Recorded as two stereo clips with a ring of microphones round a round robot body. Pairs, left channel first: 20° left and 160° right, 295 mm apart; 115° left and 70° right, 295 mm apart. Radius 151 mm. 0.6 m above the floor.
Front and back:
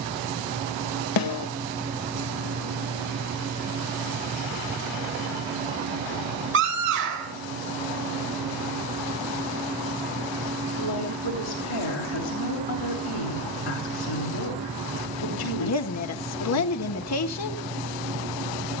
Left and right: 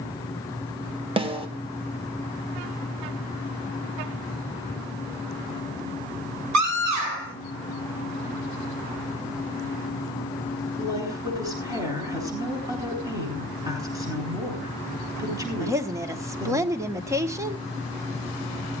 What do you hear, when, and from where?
1.2 s a snare drum: 5° left, 2 m
6.5 s a scream: 105° right, 7.5 m
10.8 s a woman speaking: 10° left, 9 m
15.6 s a woman speaking: 10° left, 1.5 m